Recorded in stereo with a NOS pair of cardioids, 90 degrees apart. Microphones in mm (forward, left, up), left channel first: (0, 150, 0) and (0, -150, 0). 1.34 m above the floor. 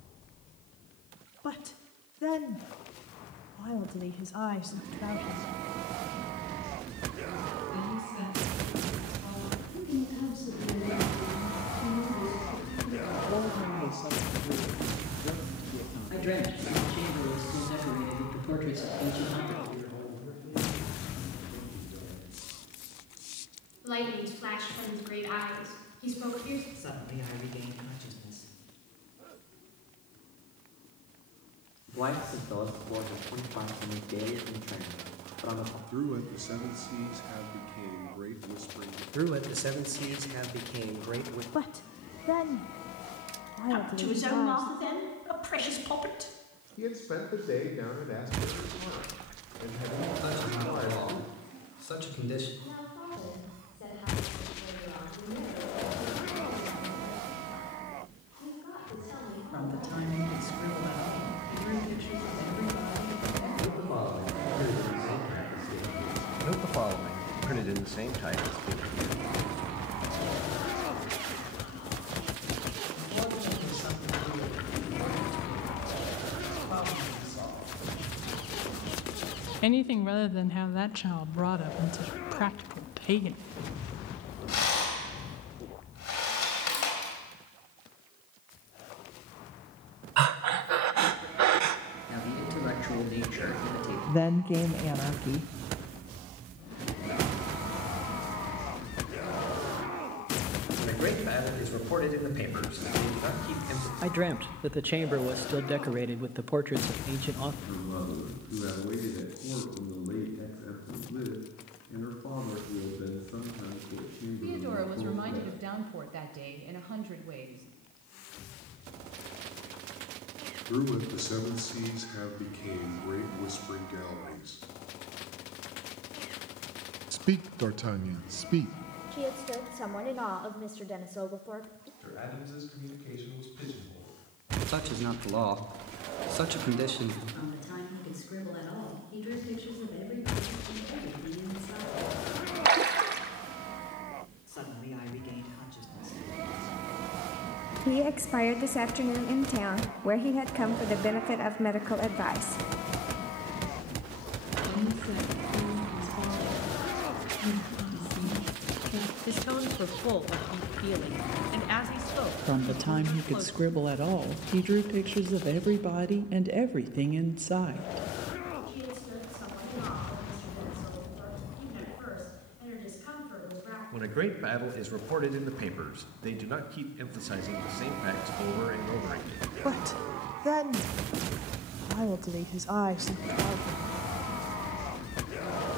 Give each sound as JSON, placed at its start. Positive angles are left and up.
{"t": 1.4, "sound": "a woman speaking", "azimuth_deg": 55, "distance_m": 1.0}
{"t": 7.7, "sound": "a woman speaking", "azimuth_deg": 65, "distance_m": 8.0}
{"t": 9.7, "sound": "a woman speaking", "azimuth_deg": 65, "distance_m": 9.5}
{"t": 13.1, "sound": "a woman speaking", "azimuth_deg": 35, "distance_m": 1.4}
{"t": 16.1, "sound": "a man speaking", "azimuth_deg": 55, "distance_m": 4.0}
{"t": 19.6, "sound": "a man speaking", "azimuth_deg": 60, "distance_m": 3.5}
{"t": 23.8, "sound": "a woman speaking", "azimuth_deg": 65, "distance_m": 7.0}
{"t": 26.8, "sound": "a man speaking", "azimuth_deg": 60, "distance_m": 5.5}
{"t": 31.9, "sound": "a man speaking", "azimuth_deg": 60, "distance_m": 2.5}
{"t": 35.9, "sound": "a man speaking", "azimuth_deg": -65, "distance_m": 1.4}
{"t": 39.1, "sound": "a man speaking", "azimuth_deg": -55, "distance_m": 1.5}
{"t": 41.5, "sound": "a woman speaking", "azimuth_deg": 65, "distance_m": 0.5}
{"t": 43.7, "sound": "a woman speaking", "azimuth_deg": 55, "distance_m": 4.0}
{"t": 46.8, "sound": "a man speaking", "azimuth_deg": 50, "distance_m": 2.5}
{"t": 50.2, "sound": "a man speaking", "azimuth_deg": 60, "distance_m": 4.0}
{"t": 52.6, "sound": "a woman speaking", "azimuth_deg": 60, "distance_m": 4.5}
{"t": 59.5, "sound": "a woman speaking", "azimuth_deg": 60, "distance_m": 3.5}
{"t": 63.6, "sound": "a man speaking", "azimuth_deg": 65, "distance_m": 4.0}
{"t": 66.4, "sound": "a man speaking", "azimuth_deg": 5, "distance_m": 1.4}
{"t": 73.0, "sound": "a woman speaking", "azimuth_deg": 70, "distance_m": 6.0}
{"t": 79.6, "sound": "a woman speaking", "azimuth_deg": 60, "distance_m": 0.5}
{"t": 84.5, "sound": "a rattle", "azimuth_deg": 65, "distance_m": 5.5}
{"t": 90.2, "sound": "breathing", "azimuth_deg": -65, "distance_m": 0.8}
{"t": 92.1, "sound": "a man speaking", "azimuth_deg": 50, "distance_m": 3.5}
{"t": 94.1, "sound": "a woman speaking", "azimuth_deg": 10, "distance_m": 0.6}
{"t": 100.8, "sound": "a man speaking", "azimuth_deg": 55, "distance_m": 3.0}
{"t": 104.0, "sound": "a man speaking", "azimuth_deg": -5, "distance_m": 0.8}
{"t": 107.7, "sound": "a man speaking", "azimuth_deg": 50, "distance_m": 3.0}
{"t": 114.4, "sound": "a woman speaking", "azimuth_deg": -60, "distance_m": 1.8}
{"t": 120.7, "sound": "a man speaking", "azimuth_deg": 60, "distance_m": 3.0}
{"t": 127.1, "sound": "a man speaking", "azimuth_deg": -60, "distance_m": 0.7}
{"t": 129.1, "sound": "a woman speaking", "azimuth_deg": 0, "distance_m": 1.3}
{"t": 132.0, "sound": "a man speaking", "azimuth_deg": 70, "distance_m": 6.5}
{"t": 134.7, "sound": "a man speaking", "azimuth_deg": -65, "distance_m": 1.3}
{"t": 137.3, "sound": "a woman speaking", "azimuth_deg": 60, "distance_m": 6.0}
{"t": 142.7, "sound": "a splash", "azimuth_deg": -35, "distance_m": 1.2}
{"t": 144.5, "sound": "a man speaking", "azimuth_deg": 65, "distance_m": 4.0}
{"t": 147.8, "sound": "a woman speaking", "azimuth_deg": 10, "distance_m": 1.1}
{"t": 154.7, "sound": "a woman speaking", "azimuth_deg": 65, "distance_m": 2.0}
{"t": 159.3, "sound": "a woman speaking", "azimuth_deg": 60, "distance_m": 1.2}
{"t": 162.5, "sound": "a woman speaking", "azimuth_deg": -25, "distance_m": 0.9}
{"t": 168.7, "sound": "a woman speaking", "azimuth_deg": 65, "distance_m": 8.5}
{"t": 173.9, "sound": "a man speaking", "azimuth_deg": -55, "distance_m": 1.6}
{"t": 179.6, "sound": "a woman speaking", "azimuth_deg": -10, "distance_m": 0.8}